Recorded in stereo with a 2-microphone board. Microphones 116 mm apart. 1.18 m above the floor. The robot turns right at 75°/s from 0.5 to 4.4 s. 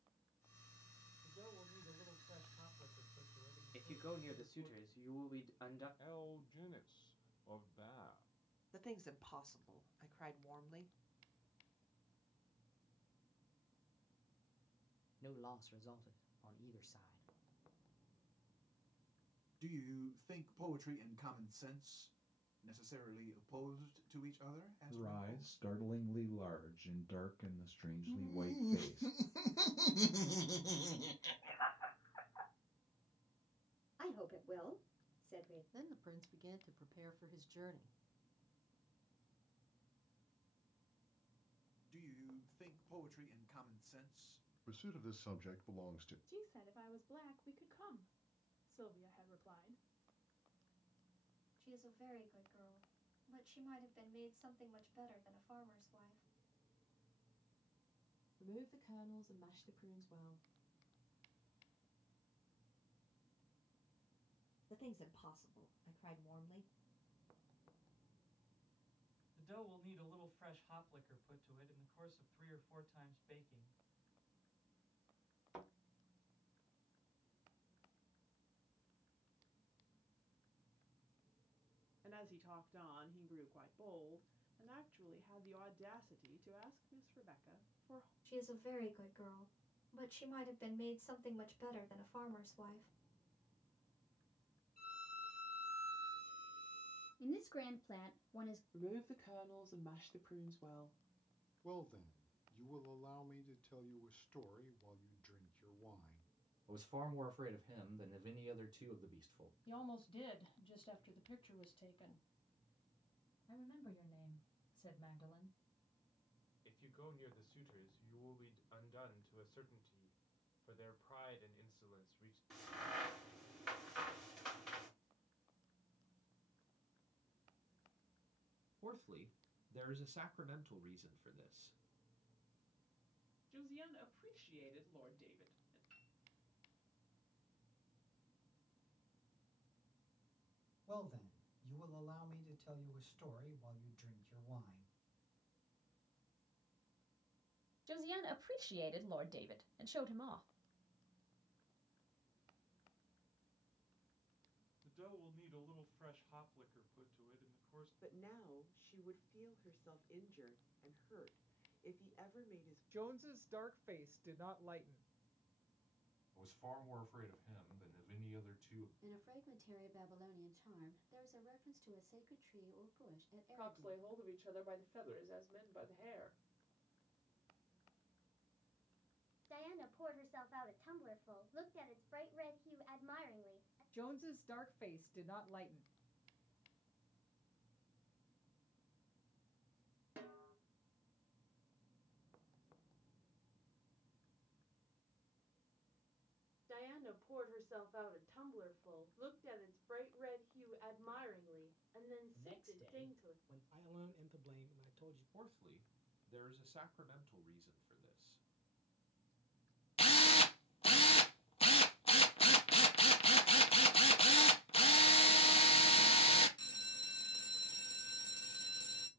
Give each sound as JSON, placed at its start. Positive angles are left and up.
{"t": 1.2, "sound": "a man speaking", "azimuth_deg": -150, "distance_m": 1.2}
{"t": 3.7, "sound": "a man speaking", "azimuth_deg": 0, "distance_m": 0.7}
{"t": 6.0, "sound": "a man speaking", "side_deg": 40, "distance_m": 0.5}
{"t": 8.7, "sound": "a woman speaking", "side_deg": 5, "distance_m": 0.6}
{"t": 15.2, "sound": "a man speaking", "side_deg": 25, "distance_m": 0.6}
{"t": 19.6, "sound": "a man speaking", "side_deg": -30, "distance_m": 1.0}
{"t": 24.9, "sound": "a man speaking", "side_deg": 25, "distance_m": 0.6}
{"t": 28.1, "sound": "laughter", "side_deg": 30, "distance_m": 0.7}
{"t": 34.0, "sound": "a woman speaking", "side_deg": 10, "distance_m": 1.2}
{"t": 35.7, "sound": "a woman speaking", "side_deg": -30, "distance_m": 0.6}
{"t": 41.9, "sound": "a man speaking", "side_deg": 0, "distance_m": 0.8}
{"t": 44.7, "sound": "a man speaking", "side_deg": 10, "distance_m": 0.7}
{"t": 46.3, "sound": "a woman speaking", "side_deg": 20, "distance_m": 0.8}
{"t": 51.6, "sound": "a woman speaking", "side_deg": -5, "distance_m": 1.9}
{"t": 58.4, "sound": "a woman speaking", "side_deg": 30, "distance_m": 1.5}
{"t": 64.7, "sound": "a woman speaking", "side_deg": 50, "distance_m": 0.7}
{"t": 69.4, "sound": "a man speaking", "side_deg": 5, "distance_m": 2.0}
{"t": 75.5, "sound": "a thud", "side_deg": -5, "distance_m": 1.3}
{"t": 82.0, "sound": "a woman speaking", "side_deg": -10, "distance_m": 0.6}
{"t": 88.2, "sound": "a woman speaking", "side_deg": 20, "distance_m": 1.5}
{"t": 94.8, "sound": "a violin", "side_deg": -50, "distance_m": 1.6}
{"t": 97.2, "sound": "a woman speaking", "side_deg": 30, "distance_m": 0.5}
{"t": 98.7, "sound": "a woman speaking", "side_deg": 15, "distance_m": 0.6}
{"t": 101.6, "sound": "a man speaking", "side_deg": 10, "distance_m": 0.7}
{"t": 106.7, "sound": "a man speaking", "side_deg": -35, "distance_m": 0.9}
{"t": 109.7, "sound": "a woman speaking", "side_deg": 45, "distance_m": 1.2}
{"t": 113.5, "sound": "a woman speaking", "side_deg": 35, "distance_m": 1.3}
{"t": 116.7, "sound": "a man speaking", "side_deg": 35, "distance_m": 1.2}
{"t": 122.5, "sound": "a crack", "side_deg": 5, "distance_m": 1.5}
{"t": 128.8, "sound": "a man speaking", "side_deg": -65, "distance_m": 0.9}
{"t": 133.5, "sound": "a woman speaking", "side_deg": -5, "distance_m": 1.4}
{"t": 135.9, "sound": "a piano", "side_deg": 5, "distance_m": 2.0}
{"t": 140.9, "sound": "a man speaking", "side_deg": 5, "distance_m": 2.0}
{"t": 147.9, "sound": "a woman speaking", "side_deg": -35, "distance_m": 0.6}
{"t": 154.8, "sound": "a man speaking", "side_deg": -5, "distance_m": 1.1}
{"t": 158.0, "sound": "a woman speaking", "side_deg": 15, "distance_m": 0.9}
{"t": 162.9, "sound": "a woman speaking", "side_deg": -20, "distance_m": 0.5}
{"t": 166.3, "sound": "a man speaking", "side_deg": -5, "distance_m": 2.0}
{"t": 169.0, "sound": "a woman speaking", "side_deg": -25, "distance_m": 1.1}
{"t": 173.5, "sound": "a woman speaking", "side_deg": -5, "distance_m": 1.6}
{"t": 179.5, "sound": "a woman speaking", "side_deg": -15, "distance_m": 1.2}
{"t": 183.9, "sound": "a woman speaking", "side_deg": 10, "distance_m": 0.6}
{"t": 190.2, "sound": "a snare drum", "side_deg": -15, "distance_m": 1.0}
{"t": 196.7, "sound": "a woman speaking", "side_deg": -20, "distance_m": 1.6}
{"t": 202.3, "sound": "a man speaking", "side_deg": 0, "distance_m": 1.9}
{"t": 203.7, "sound": "a man speaking", "side_deg": -55, "distance_m": 0.6}
{"t": 205.3, "sound": "a man speaking", "side_deg": -50, "distance_m": 0.8}
{"t": 210.0, "sound": "a drill", "side_deg": 50, "distance_m": 0.6}
{"t": 216.6, "sound": "a bell", "side_deg": 40, "distance_m": 0.5}